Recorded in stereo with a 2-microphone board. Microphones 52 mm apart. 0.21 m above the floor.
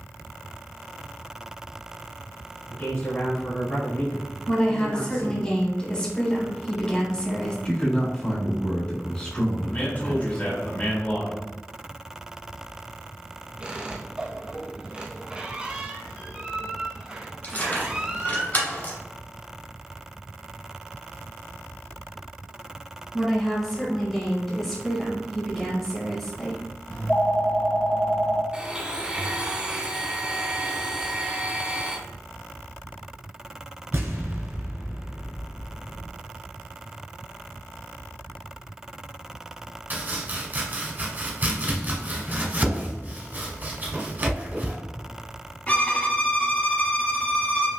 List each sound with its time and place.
2.7 s a man speaking: 25° left (ahead or behind), 1.4 m
4.5 s a woman speaking: 20° left (ahead or behind), 1.1 m
7.7 s a man speaking: 20° left (ahead or behind), 1.7 m
9.6 s a man speaking: 35° left (ahead or behind), 1.3 m
13.6 s a squeak: 20° right (ahead or behind), 0.7 m
17.4 s keys jangling: 35° left (ahead or behind), 1.3 m
23.1 s a woman speaking: 10° left (ahead or behind), 1.3 m
26.9 s a phone ringing: 30° left (ahead or behind), 0.6 m
28.5 s a blender: 15° right (ahead or behind), 0.6 m
33.9 s an explosion: 55° right (ahead or behind), 1.0 m
39.9 s chopping: 35° right (ahead or behind), 0.9 m
45.7 s a violin: 30° left (ahead or behind), 0.8 m